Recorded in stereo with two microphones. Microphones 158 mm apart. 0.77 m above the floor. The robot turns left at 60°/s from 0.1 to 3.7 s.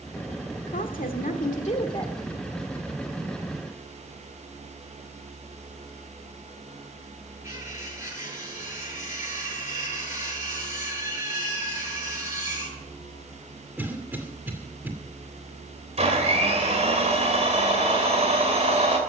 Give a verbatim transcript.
Cost has nothing to do with it.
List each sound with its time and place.
0.7 s a woman speaking: 115° left, 1.8 m; by 2.1 s 25° left, 1.8 m
7.4 s cutlery clinking: 20° right (ahead or behind), 7.5 m
13.8 s a cough: 15° right (ahead or behind), 2.5 m
16.0 s a blender: 50° right (ahead or behind), 2.5 m